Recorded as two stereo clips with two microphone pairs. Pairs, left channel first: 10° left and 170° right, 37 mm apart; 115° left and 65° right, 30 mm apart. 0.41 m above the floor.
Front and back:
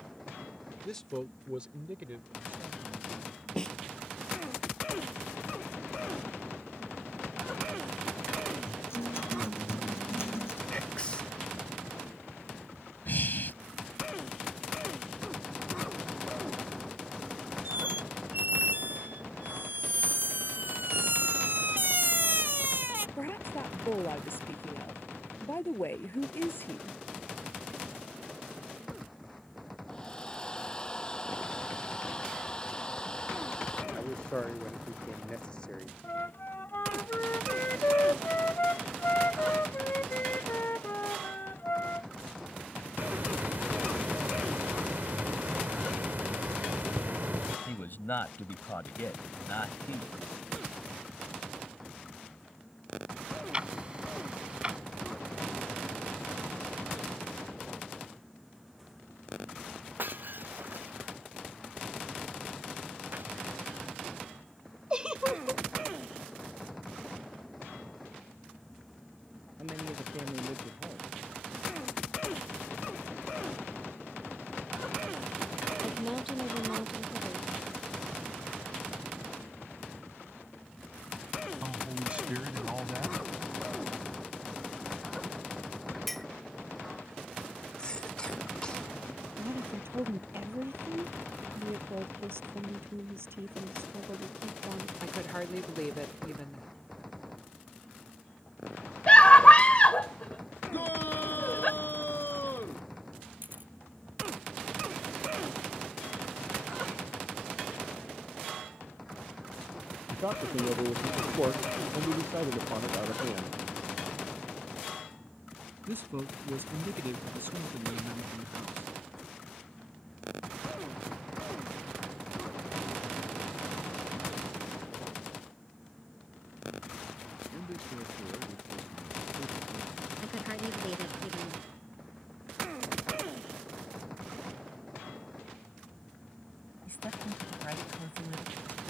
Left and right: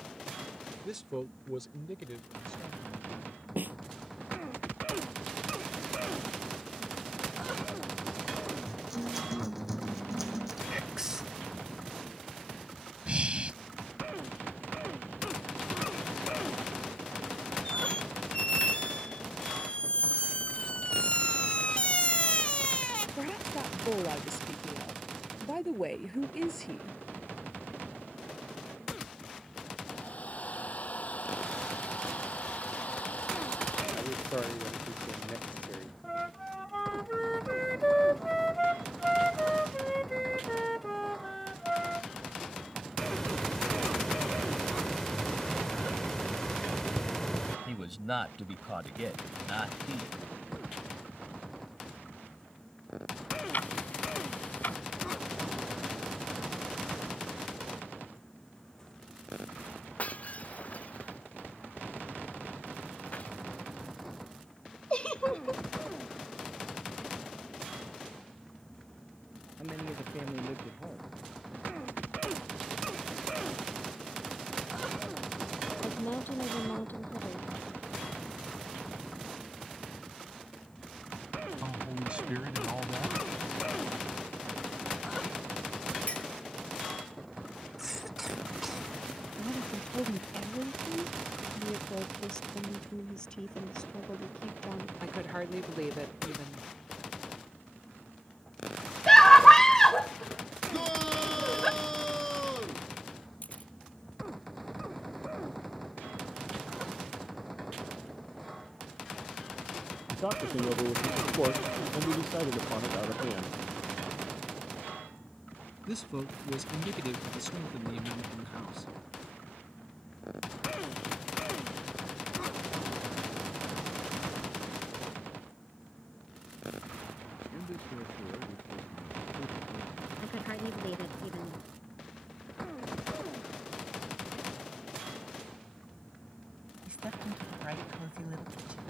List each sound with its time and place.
0.8 s a man speaking: 30° right; by 4.0 s 170° left
3.6 s a snare drum: 60° right
8.7 s a guitar: 15° left
10.7 s whispering: 10° right
13.1 s breathing: 20° right
17.6 s a squeak: 160° left
23.2 s a woman speaking: 35° left
29.9 s a hair dryer: 80° left
33.9 s a man speaking: 75° left
36.0 s a flute: 25° left
43.0 s a hiss: 175° right
47.7 s a man speaking: 25° left
53.5 s ticking: 130° left
60.0 s breaking glass: 155° left
64.9 s a giggle: 140° left
69.6 s a man speaking: 140° right
75.8 s a woman speaking: 110° left
81.6 s a man speaking: 110° right
86.1 s a clink: 95° left
87.8 s a cough: 5° left
89.4 s a woman speaking: straight behind
95.0 s a woman speaking: 25° right
99.1 s a scream: 50° left
100.7 s a shout: 40° left
103.4 s a camera shutter: 150° left
110.1 s a man speaking: 160° right
115.9 s a man speaking: 150° right
127.5 s a man speaking: 75° left
130.2 s a woman speaking: 105° left
136.8 s a woman speaking: 25° right